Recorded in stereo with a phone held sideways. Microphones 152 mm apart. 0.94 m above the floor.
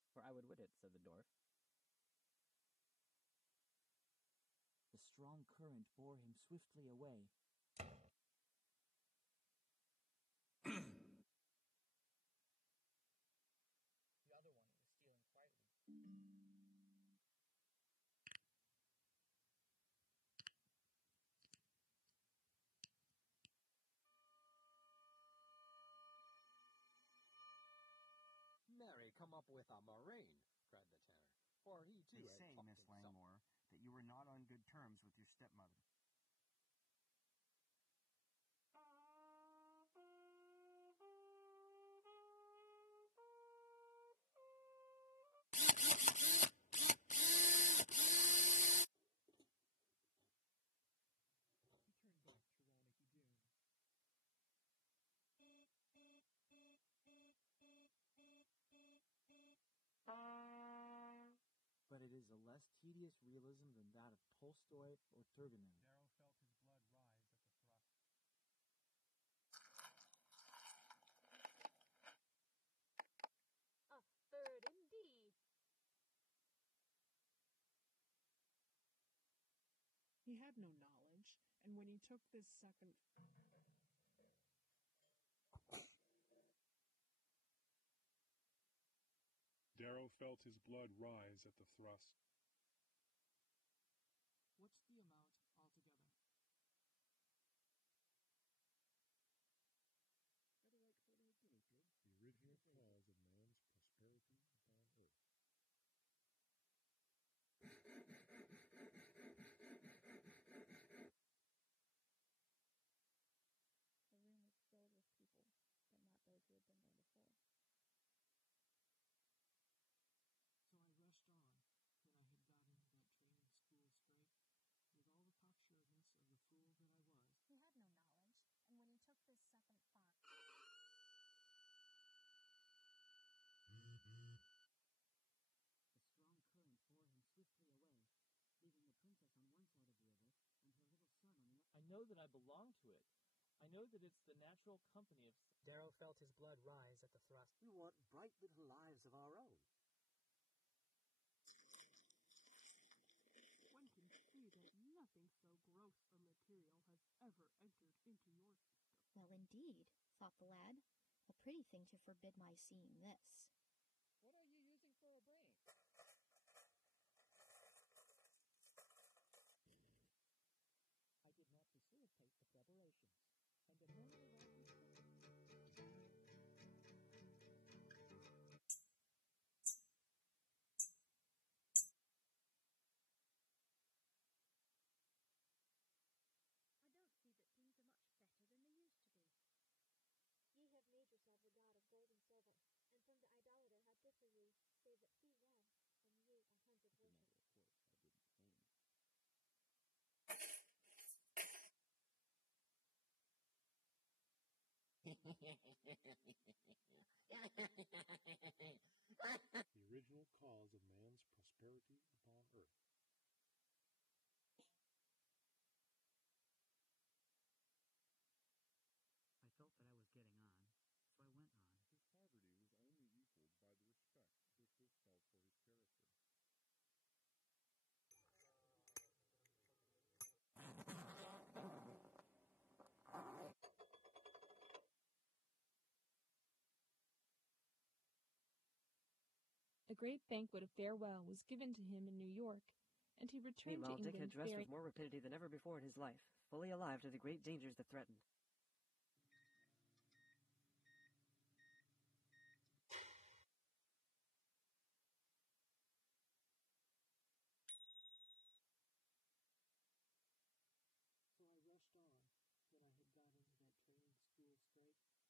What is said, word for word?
for I would wit it, said the dwarf. The strong current bore him swiftly away. The other one was stealing quietly. Marry, come up with a marine, cried the tanner, for he too had say, Miss Langmore, that you were not on good terms with your stepmother. He turned back to Rolnicky Dune. But it is a less tedious realism than that of Tolstoy or Turgenev. Darrow felt his blood rise at the thrust. A third indeed. He had no knowledge, and when he took this second... Darrow felt his blood rise at the thrust. What's the amount altogether? By the right quarter of guinea pig, the original cause of man's prosperity upon earth. The room was filled with people, but not those who had been there before. So I rushed on, when I had got into that training school scrape, with all the cocksureness of the fool that I was. He had no knowledge, and when he took this second thought... The strong current bore him swiftly away, leaving the princess on one side of the river, and her little son on the other. I know that I belong to it. I know that it's the natural company of... Darrow felt his blood rise at the thrust. We want bright little lives of our own. One can see that nothing so gross or material has ever entered into your system. Well, indeed, thought the lad. A pretty thing to forbid my seeing this. What are you using for a brain? I did not facilitate the preparations, and the more see that things are much better than they used to be. Ye have made yourselves a god of gold and silver, and from the idolater how differ ye, save that he one, and ye a hundred worship. Of course, I didn't aim. The original cause of man's prosperity upon earth. I felt that I was getting on, so I went on. His poverty was only equaled by the respect which was felt for his character. A great banquet of farewell was given to him in New York, and he returned Meanwhile, to England. Dick had dressed with more rapidity than ever before in his life, fully alive to the great dangers that threatened. So I rushed on, when I had got into that training school scrape,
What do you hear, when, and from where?
0.1 s a man speaking: 10° right (ahead or behind)
4.9 s a man speaking: 30° right (ahead or behind)
7.8 s a door slam: 50° right (ahead or behind)
10.6 s throat clearing: centre (ahead or behind)
14.2 s a man speaking: 65° right (ahead or behind)
15.9 s a ringtone: 60° right (ahead or behind)
18.3 s a pop: 65° right (ahead or behind)
24.1 s a violin: 25° left (ahead or behind)
28.7 s a man speaking: 25° left (ahead or behind)
32.1 s a man speaking: 20° left (ahead or behind)
38.7 s a trumpet: 15° right (ahead or behind)
45.5 s a drill: 55° left (ahead or behind)
49.0 s dishes clattering: 30° right (ahead or behind)
51.9 s a man speaking: 75° left (ahead or behind)
55.4 s an alarm: 65° left (ahead or behind)
60.1 s a trumpet: 45° left (ahead or behind)
61.9 s a man speaking: 30° left (ahead or behind)
65.8 s a man speaking: 5° right (ahead or behind)
69.5 s chewing: 10° left (ahead or behind)
71.4 s an alarm clock: 70° right (ahead or behind)
73.9 s a woman speaking: 5° right (ahead or behind)
80.3 s a woman speaking: 60° right (ahead or behind)
83.2 s a running tap: 80° left
85.5 s a crack: 20° left (ahead or behind)
89.8 s a man speaking: 65° left (ahead or behind)
94.6 s a man speaking: 35° left (ahead or behind)
100.6 s a man speaking: 80° left
102.0 s a man speaking: 75° left (ahead or behind)
107.6 s sawing: 10° left (ahead or behind)
114.1 s a woman speaking: 5° right (ahead or behind)
120.7 s a man speaking: 40° left (ahead or behind)
127.5 s a woman speaking: 20° right (ahead or behind)
130.2 s a violin: 5° left (ahead or behind)
133.7 s a phone buzzing: 70° left (ahead or behind)
135.9 s a man speaking: 30° left (ahead or behind)
141.7 s a man speaking: 40° left (ahead or behind)
145.6 s a man speaking: 25° right (ahead or behind)
147.6 s a man speaking: 20° right (ahead or behind)
151.5 s chewing: 55° left (ahead or behind)
153.7 s a woman speaking: 10° right (ahead or behind)
159.2 s a woman speaking: 50° left (ahead or behind)
164.2 s a woman speaking: 40° left (ahead or behind)
165.7 s cutlery clinking: 20° left (ahead or behind)
169.7 s keys jangling: 60° right (ahead or behind)
171.2 s a man speaking: 35° left (ahead or behind)
173.9 s a guitar: 85° left
178.7 s hammering: 55° left (ahead or behind)
186.8 s a woman speaking: 10° right (ahead or behind)
190.5 s a woman speaking: 65° right (ahead or behind)
196.9 s a man speaking: 40° left (ahead or behind)
200.3 s keys jangling: 65° right (ahead or behind)
205.1 s laughter: 30° right (ahead or behind)
209.7 s a man speaking: 70° right (ahead or behind)
214.6 s a snare drum: 40° right (ahead or behind)
219.4 s a man speaking: 15° right (ahead or behind)
221.9 s a man speaking: 15° left (ahead or behind)
228.1 s a bicycle bell: 20° left (ahead or behind)
230.6 s a zipper: 10° right (ahead or behind)
233.6 s dishes clattering: 50° right (ahead or behind)
239.9 s a woman speaking: 40° right (ahead or behind)
243.7 s a man speaking: 10° left (ahead or behind)
249.2 s a microwave: centre (ahead or behind)
252.9 s a clap: 50° right (ahead or behind)
257.7 s a bicycle bell: 10° left (ahead or behind)
261.3 s a man speaking: 50° left (ahead or behind)